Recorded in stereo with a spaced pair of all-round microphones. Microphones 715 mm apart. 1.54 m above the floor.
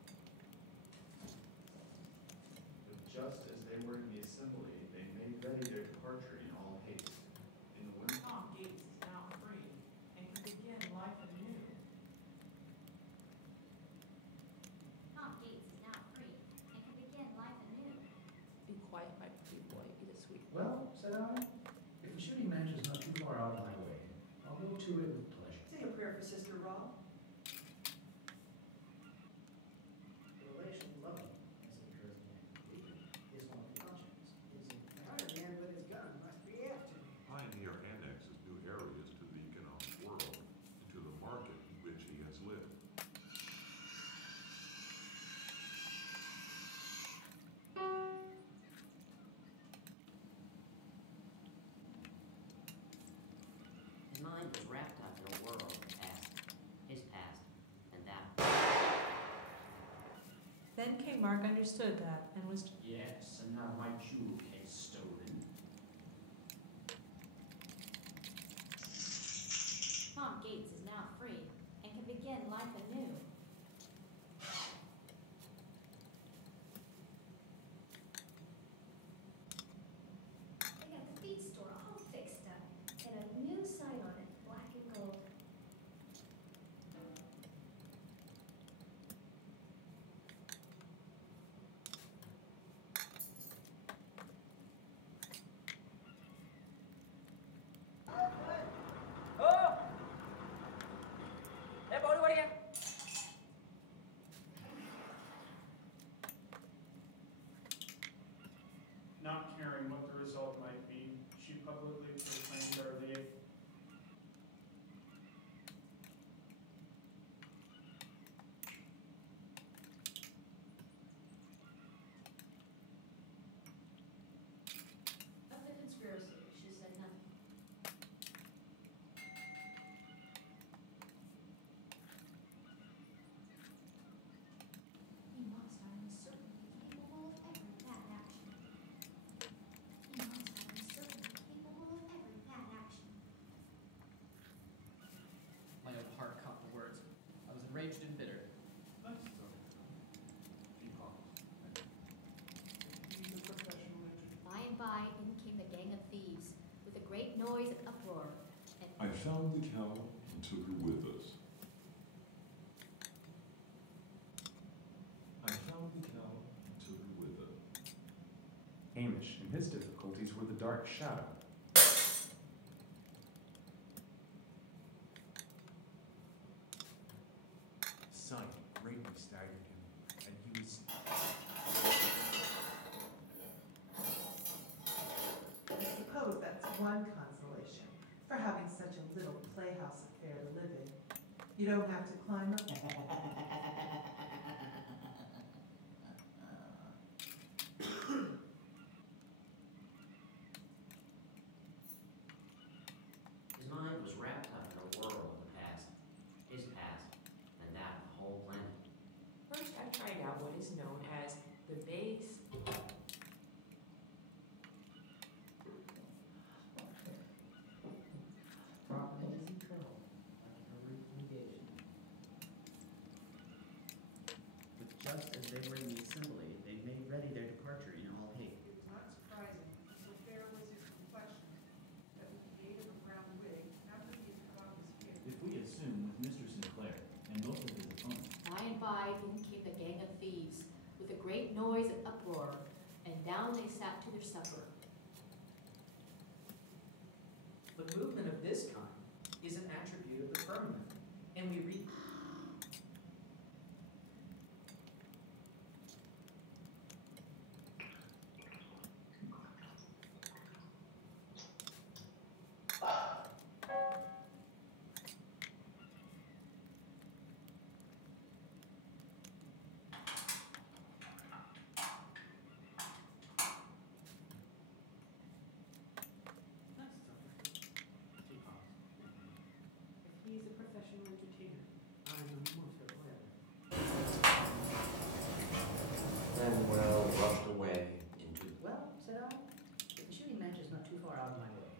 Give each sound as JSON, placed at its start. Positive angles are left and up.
{"t": 0.9, "sound": "a drawer", "side_deg": 15, "distance_m": 1.1}
{"t": 2.9, "sound": "a man speaking", "side_deg": 55, "distance_m": 1.4}
{"t": 8.2, "sound": "a woman speaking", "side_deg": 75, "distance_m": 1.4}
{"t": 15.2, "sound": "a woman speaking", "side_deg": -55, "distance_m": 1.2}
{"t": 18.7, "sound": "a woman speaking", "side_deg": 70, "distance_m": 0.6}
{"t": 20.5, "sound": "a man speaking", "side_deg": -75, "distance_m": 1.6}
{"t": 25.7, "sound": "a man speaking", "side_deg": -20, "distance_m": 1.2}
{"t": 30.4, "sound": "a man speaking", "side_deg": -75, "distance_m": 1.3}
{"t": 35.0, "sound": "a man speaking", "side_deg": 25, "distance_m": 0.8}
{"t": 37.1, "sound": "a man speaking", "side_deg": -25, "distance_m": 0.5}
{"t": 43.2, "sound": "cutlery clinking", "side_deg": 5, "distance_m": 0.7}
{"t": 47.8, "sound": "a piano", "side_deg": -25, "distance_m": 0.6}
{"t": 54.1, "sound": "a man speaking", "side_deg": 30, "distance_m": 0.6}
{"t": 58.4, "sound": "an explosion", "side_deg": -50, "distance_m": 0.8}
{"t": 60.8, "sound": "a woman speaking", "side_deg": -65, "distance_m": 0.7}
{"t": 62.8, "sound": "a woman speaking", "side_deg": -45, "distance_m": 1.3}
{"t": 68.8, "sound": "crumpling", "side_deg": 80, "distance_m": 1.0}
{"t": 70.2, "sound": "a woman speaking", "side_deg": -10, "distance_m": 0.6}
{"t": 74.4, "sound": "a zipper", "side_deg": -50, "distance_m": 1.7}
{"t": 80.8, "sound": "a woman speaking", "side_deg": -60, "distance_m": 1.1}
{"t": 86.9, "sound": "a snare drum", "side_deg": 40, "distance_m": 1.3}
{"t": 93.2, "sound": "keys jangling", "side_deg": -10, "distance_m": 0.7}
{"t": 98.1, "sound": "a shout", "side_deg": 80, "distance_m": 0.6}
{"t": 102.7, "sound": "a clink", "side_deg": -25, "distance_m": 0.8}
{"t": 104.5, "sound": "a splash", "side_deg": -10, "distance_m": 1.1}
{"t": 109.2, "sound": "a man speaking", "side_deg": 60, "distance_m": 1.7}
{"t": 112.2, "sound": "a clink", "side_deg": -25, "distance_m": 1.1}
{"t": 118.7, "sound": "a finger snap", "side_deg": -20, "distance_m": 0.8}
{"t": 125.5, "sound": "a woman speaking", "side_deg": -55, "distance_m": 2.0}
{"t": 129.2, "sound": "a bell", "side_deg": -35, "distance_m": 1.6}
{"t": 135.3, "sound": "a woman speaking", "side_deg": -5, "distance_m": 1.2}
{"t": 140.1, "sound": "a woman speaking", "side_deg": 70, "distance_m": 2.0}
{"t": 145.8, "sound": "a man speaking", "side_deg": -35, "distance_m": 0.6}
{"t": 149.0, "sound": "a man speaking", "side_deg": 85, "distance_m": 1.4}
{"t": 154.4, "sound": "a woman speaking", "side_deg": 70, "distance_m": 0.7}
{"t": 159.0, "sound": "a man speaking", "side_deg": 30, "distance_m": 0.7}
{"t": 165.4, "sound": "a man speaking", "side_deg": -70, "distance_m": 2.0}
{"t": 168.9, "sound": "a man speaking", "side_deg": -5, "distance_m": 0.7}
{"t": 171.8, "sound": "breaking glass", "side_deg": -45, "distance_m": 0.8}
{"t": 178.1, "sound": "a man speaking", "side_deg": 45, "distance_m": 0.5}
{"t": 180.9, "sound": "dishes clattering", "side_deg": -35, "distance_m": 0.8}
{"t": 185.8, "sound": "a woman speaking", "side_deg": -40, "distance_m": 0.6}
{"t": 192.7, "sound": "laughter", "side_deg": -30, "distance_m": 0.6}
{"t": 197.8, "sound": "a cough", "side_deg": -35, "distance_m": 0.7}
{"t": 201.8, "sound": "keys jangling", "side_deg": 10, "distance_m": 1.1}
{"t": 203.6, "sound": "a man speaking", "side_deg": -25, "distance_m": 1.3}
{"t": 209.5, "sound": "a woman speaking", "side_deg": 60, "distance_m": 1.0}
{"t": 212.5, "sound": "a cupboard door", "side_deg": 30, "distance_m": 0.7}
{"t": 215.7, "sound": "breathing", "side_deg": -65, "distance_m": 1.4}
{"t": 218.9, "sound": "a man speaking", "side_deg": 90, "distance_m": 2.0}
{"t": 224.8, "sound": "a man speaking", "side_deg": -20, "distance_m": 0.5}
{"t": 228.6, "sound": "a woman speaking", "side_deg": 50, "distance_m": 1.2}
{"t": 235.2, "sound": "a man speaking", "side_deg": -15, "distance_m": 0.7}
{"t": 238.4, "sound": "a woman speaking", "side_deg": 30, "distance_m": 0.8}
{"t": 244.4, "sound": "a clink", "side_deg": 35, "distance_m": 1.0}
{"t": 247.8, "sound": "a man speaking", "side_deg": 45, "distance_m": 1.0}
{"t": 251.9, "sound": "cutlery clinking", "side_deg": -45, "distance_m": 1.1}
{"t": 257.8, "sound": "a gasp", "side_deg": 10, "distance_m": 1.5}
{"t": 263.7, "sound": "a piano", "side_deg": 35, "distance_m": 0.9}
{"t": 269.9, "sound": "crushing", "side_deg": 45, "distance_m": 2.0}
{"t": 276.8, "sound": "a man speaking", "side_deg": 80, "distance_m": 0.9}
{"t": 283.7, "sound": "ticking", "side_deg": -55, "distance_m": 1.2}
{"t": 286.3, "sound": "a man speaking", "side_deg": -80, "distance_m": 1.1}
{"t": 288.6, "sound": "a man speaking", "side_deg": -65, "distance_m": 0.9}